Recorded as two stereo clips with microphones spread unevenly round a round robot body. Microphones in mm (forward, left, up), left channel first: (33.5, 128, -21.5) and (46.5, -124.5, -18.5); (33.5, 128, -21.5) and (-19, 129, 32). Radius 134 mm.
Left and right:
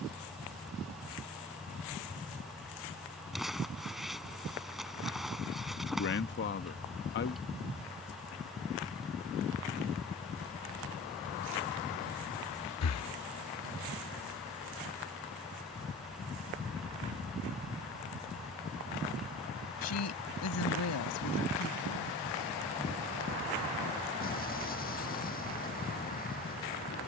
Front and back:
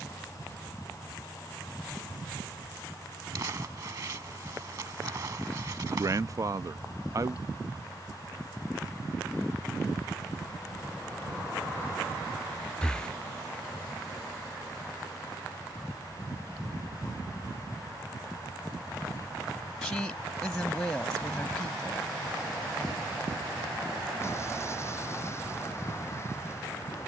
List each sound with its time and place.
3.3 s crumpling: 175° right
6.0 s a man speaking: 100° left
12.8 s breathing: 65° left
19.8 s a woman speaking: 70° left
24.2 s an explosion: 35° left